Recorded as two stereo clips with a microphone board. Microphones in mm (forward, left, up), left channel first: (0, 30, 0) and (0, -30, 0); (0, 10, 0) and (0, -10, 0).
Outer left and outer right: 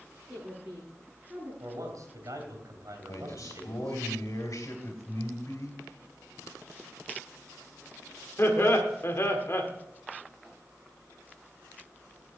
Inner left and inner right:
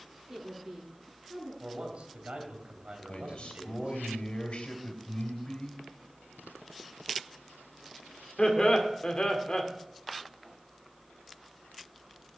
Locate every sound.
0.3 s a woman speaking: 15° right (ahead or behind), 6 m
1.6 s a man speaking: 70° right (ahead or behind), 3 m
3.1 s a man speaking: 65° left (ahead or behind), 2.5 m
8.4 s laughter: 45° left (ahead or behind), 1.8 m